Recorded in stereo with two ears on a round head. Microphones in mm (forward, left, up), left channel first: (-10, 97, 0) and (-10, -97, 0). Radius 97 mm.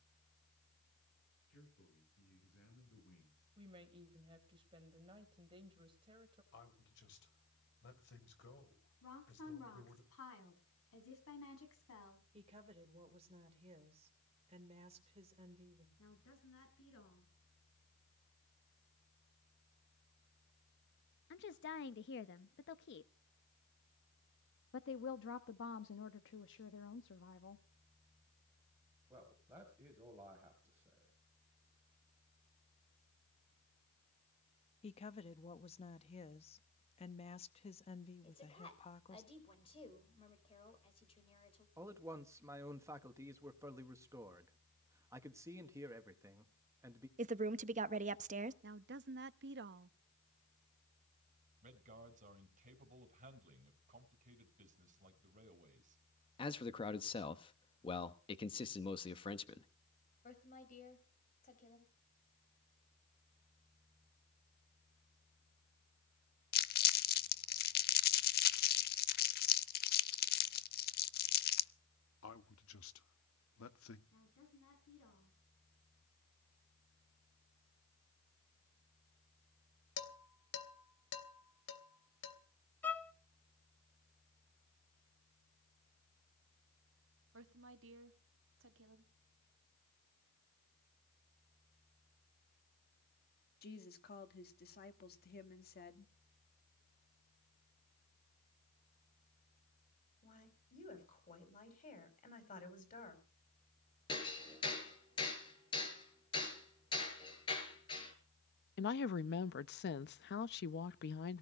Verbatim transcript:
We may even have to spend the night in dangerous territory. I would just let things go. Rocks on rocks piled, as if by magic spell. He coveted what was not his, and masked his envy with... Now doesn't that beat all? I'm just dying to hear them, but they'll keep. But they will drop the bombs in order to assure their own survival. Well, that is all I have to say. He coveted what was not his, and masked his envy with a, a hypocrisy. A deep one, too, murmured Carol as he drew nearer to... All at once, my own faculties were fully restored. I could see and hear everything, and be... Is the room to be got ready upstairs? Now doesn't that beat all? Red Guards are incapable of handling a complicated business like the railways. As for the crowd itself, well, it consisted mostly of Frenchmen. Bertha, my dear, said Caleb. I would just let things... Now doesn't that beat all? Bertha, my dear, said Caleb. Jesus called his disciples to him and said, Why, you have quite light hair, and I thought it was dark. And I have remembered since how she walked behind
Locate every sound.
1.5 s a man speaking: 70° left (ahead or behind), 10 m
3.6 s a woman speaking: 25° right (ahead or behind), 3.5 m
6.5 s a man speaking: 60° left (ahead or behind), 4 m
9.0 s a woman speaking: 70° left (ahead or behind), 6 m
12.3 s a woman speaking: 30° right (ahead or behind), 3.5 m
16.0 s a woman speaking: 70° left (ahead or behind), 9.5 m
21.3 s a woman speaking: 55° left (ahead or behind), 0.7 m
24.7 s a woman speaking: 60° left (ahead or behind), 0.9 m
29.1 s a man speaking: 10° right (ahead or behind), 4 m
34.8 s a woman speaking: 30° left (ahead or behind), 0.7 m
38.2 s a woman speaking: 25° left (ahead or behind), 4 m
41.8 s a man speaking: 15° right (ahead or behind), 1.4 m
47.2 s a woman speaking: 35° right (ahead or behind), 0.8 m
48.6 s a woman speaking: 55° right (ahead or behind), 0.7 m
51.6 s a man speaking: 35° right (ahead or behind), 4 m
56.4 s a man speaking: 25° left (ahead or behind), 0.9 m
60.2 s a woman speaking: 35° left (ahead or behind), 4 m
66.5 s crumpling: 45° left (ahead or behind), 0.7 m
72.2 s a man speaking: 70° left (ahead or behind), 1.1 m
74.1 s a woman speaking: 70° left (ahead or behind), 6.5 m
80.0 s dishes clattering: 75° left (ahead or behind), 2.5 m
82.8 s a violin: 10° left (ahead or behind), 1.2 m
87.3 s a woman speaking: 65° right (ahead or behind), 1.9 m
93.6 s a woman speaking: 45° left (ahead or behind), 1.8 m
100.2 s a woman speaking: 40° left (ahead or behind), 4.5 m
104.1 s hammering: 20° left (ahead or behind), 3.5 m
108.8 s a woman speaking: 50° left (ahead or behind), 0.6 m